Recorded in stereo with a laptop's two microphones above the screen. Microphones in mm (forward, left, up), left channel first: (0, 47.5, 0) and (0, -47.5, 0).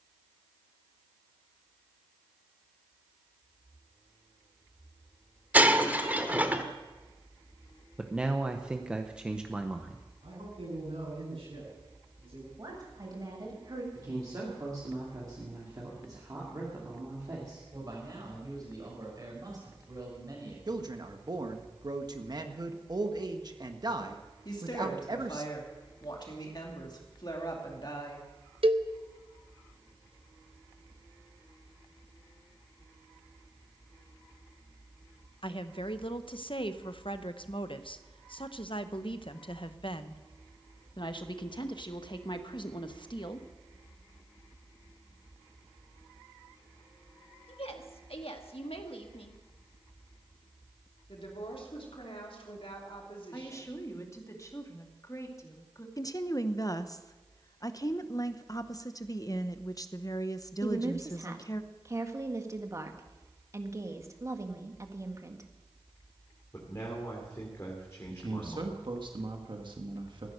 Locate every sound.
5.5 s breaking glass: 15° right (ahead or behind), 1.3 m
8.0 s a man speaking: 10° right (ahead or behind), 0.7 m
10.2 s a man speaking: 75° right (ahead or behind), 9.5 m
12.6 s a woman speaking: 45° right (ahead or behind), 7 m
13.9 s a man speaking: 40° right (ahead or behind), 2.5 m
17.7 s a man speaking: 40° right (ahead or behind), 6 m
20.7 s a man speaking: 45° right (ahead or behind), 1.5 m
24.4 s a woman speaking: 50° left (ahead or behind), 2.5 m
28.6 s a cowbell: 70° right (ahead or behind), 0.9 m
35.4 s a woman speaking: 65° left (ahead or behind), 0.8 m
41.0 s a woman speaking: 55° left (ahead or behind), 1.0 m
47.5 s a woman speaking: 85° left, 1.5 m
51.1 s a woman speaking: 70° left (ahead or behind), 3 m
53.3 s a woman speaking: 35° left (ahead or behind), 2.5 m
56.0 s a woman speaking: 40° left (ahead or behind), 0.9 m
60.6 s a woman speaking: 30° right (ahead or behind), 1.7 m
66.5 s a man speaking: 30° left (ahead or behind), 3 m
68.1 s a man speaking: 55° right (ahead or behind), 1.3 m